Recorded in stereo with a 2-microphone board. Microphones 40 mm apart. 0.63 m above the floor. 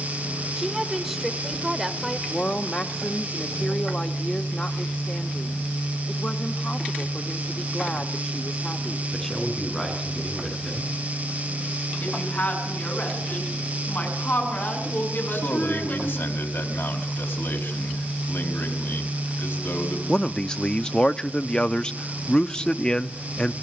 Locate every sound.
0.6 s a woman speaking: centre (ahead or behind), 2 m
2.3 s a woman speaking: 30° left (ahead or behind), 1.1 m
9.1 s a man speaking: 20° left (ahead or behind), 5.5 m
12.0 s a woman speaking: 55° left (ahead or behind), 7 m
15.3 s a man speaking: 75° left (ahead or behind), 4 m
20.1 s a man speaking: 20° left (ahead or behind), 0.6 m